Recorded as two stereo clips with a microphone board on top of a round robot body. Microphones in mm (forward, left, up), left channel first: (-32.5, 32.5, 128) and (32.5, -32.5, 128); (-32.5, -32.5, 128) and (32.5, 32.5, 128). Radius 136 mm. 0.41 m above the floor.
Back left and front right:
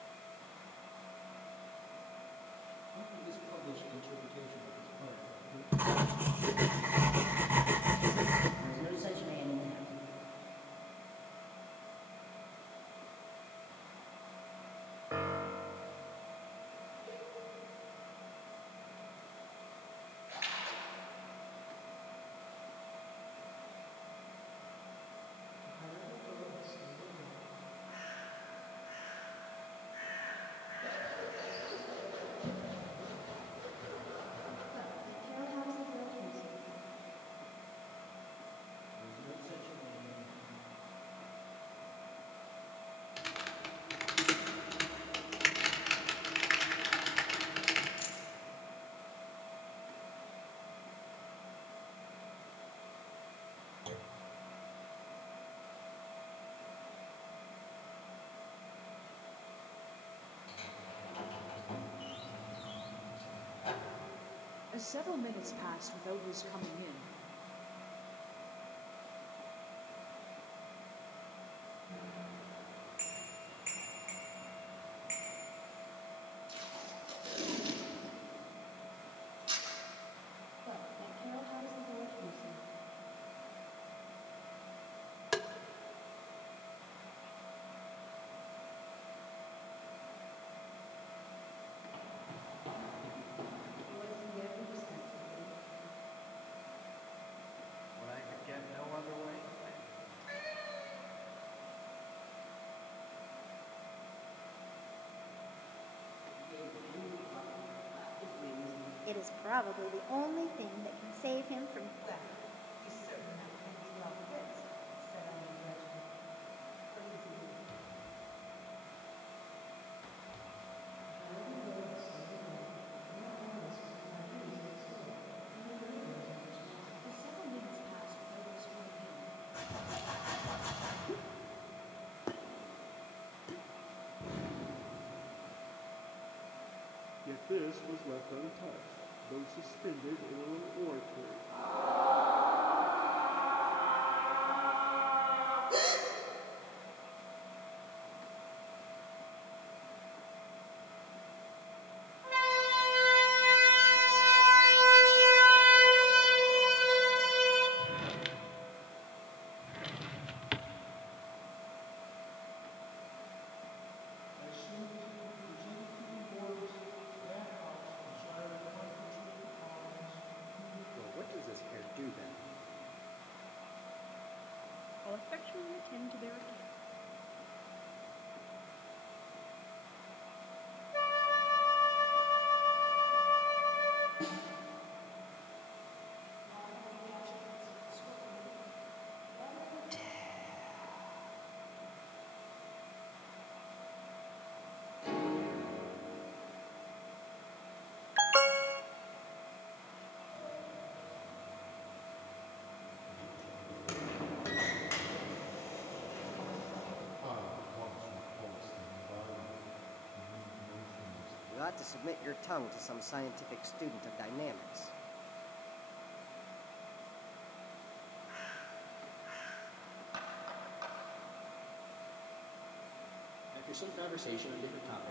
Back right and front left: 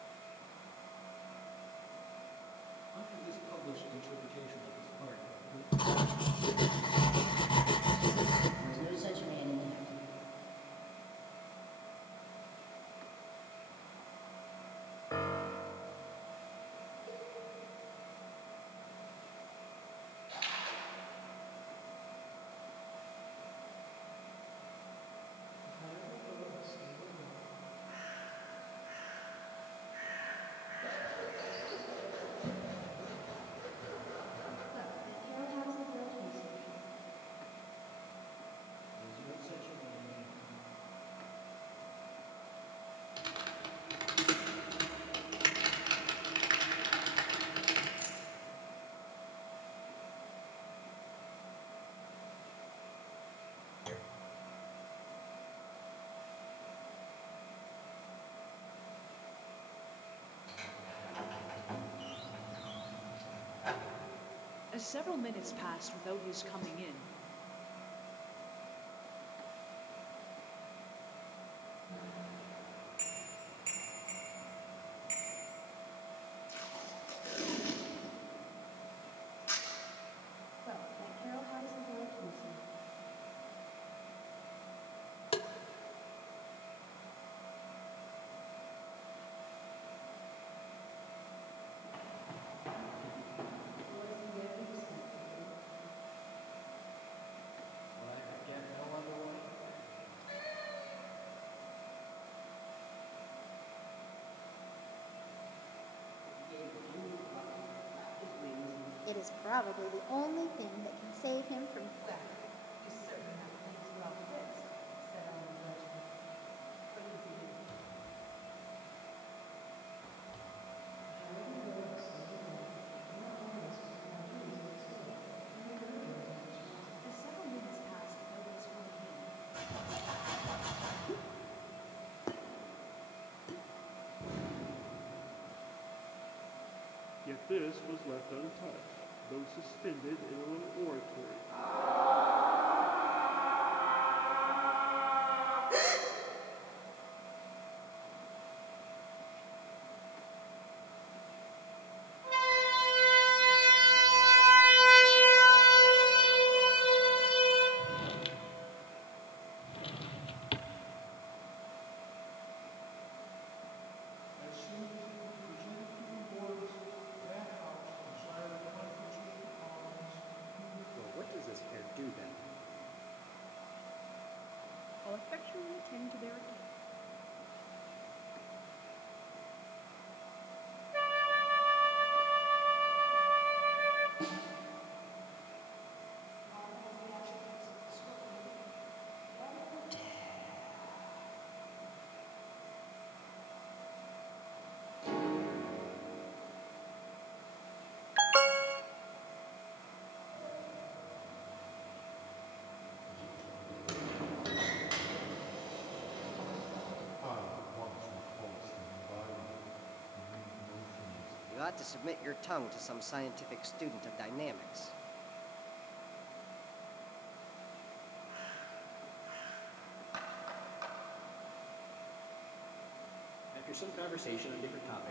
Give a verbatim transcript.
Only this published interpretation of this part complete. There is no such man in that. As several minutes passed without his coming in, Well, Aunt Carol, how does the girl treat you? What is the evidence then, Kitty? When I could get no other way, I did. You gave the only puppy that flapped its wings. It is probably the only thing that can save him from... Well, you certainly have things well fixed, said Ellen grudgingly. What does he do? How do you go so long? Not once, not at least, still. You were there when he shot it. As several minutes passed without his coming in, Yet this was left untouched, though suspended in a little oratory. Do then. I'll effectually attend to their account. You ought to submit your tongue to some scientific student of dynamics. After some conversation on different topics,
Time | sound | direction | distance
2.9 | a man speaking | 25° right | 4.5 m
5.7 | writing | 110° right | 1.0 m
8.6 | a man speaking | 20° left | 3.5 m
15.1 | a piano | 95° right | 1.4 m
17.1 | a cowbell | 30° left | 10 m
20.3 | a splash | 20° left | 6 m
25.6 | a woman speaking | 35° left | 6 m
27.9 | a bird | 90° left | 5.5 m
30.8 | scissors | 5° right | 7.5 m
34.7 | a woman speaking | 5° left | 5.5 m
39.0 | a man speaking | 20° left | 6.5 m
43.2 | typing on a keyboard | 45° left | 1.9 m
48.0 | a dropped coin | 120° left | 1.7 m
53.9 | a clunk | 50° right | 0.5 m
60.5 | a sliding door | 130° left | 1.6 m
64.7 | a woman speaking | 45° right | 1.5 m
66.6 | a snare drum | 175° left | 1.1 m
71.9 | a bicycle bell | 20° left | 7.5 m
76.5 | tape being pulled | 65° right | 4 m
80.7 | a woman speaking | 20° right | 4 m
85.3 | tapping | 135° right | 0.7 m
91.9 | footsteps | 30° right | 6.5 m
93.9 | a woman speaking | 55° left | 3.5 m
98.0 | a man speaking | 145° right | 3.5 m
100.0 | a cat meowing | 145° right | 2.5 m
106.4 | a man speaking | 50° left | 7 m
109.1 | a woman speaking | 100° right | 1.0 m
112.0 | a woman speaking | 85° left | 4 m
117.7 | a cupboard door | 35° right | 1.9 m
121.1 | a woman speaking | 40° left | 7.5 m
127.0 | a woman speaking | 70° right | 4 m
129.5 | sawing | 70° left | 6 m
131.1 | a pop | straight behind | 1.8 m
134.2 | an explosion | 90° left | 8 m
137.2 | a man speaking | 65° right | 1.1 m
141.5 | a scream | 5° right | 8 m
145.7 | a gasp | 25° right | 2 m
152.2 | a siren | 30° left | 4 m
157.8 | a drawer | 130° right | 0.7 m
164.4 | a man speaking | 95° left | 5 m
171.0 | a man speaking | 5° left | 1.7 m
175.1 | a woman speaking | 170° right | 1.0 m
180.9 | a flute | 105° left | 1.6 m
184.2 | a snare drum | 85° left | 4.5 m
186.4 | a woman speaking | 20° left | 9.5 m
189.9 | whispering | 140° right | 4.5 m
195.0 | a piano | 35° left | 8.5 m
198.2 | an alarm | straight ahead | 0.5 m
200.3 | a sliding door | 75° left | 2.5 m
207.2 | a man speaking | 30° right | 4 m
211.5 | a man speaking | 140° left | 0.8 m
218.3 | a bird | 55° left | 1.4 m
220.1 | knocking | straight ahead | 4.5 m
223.5 | a man speaking | 75° right | 2.5 m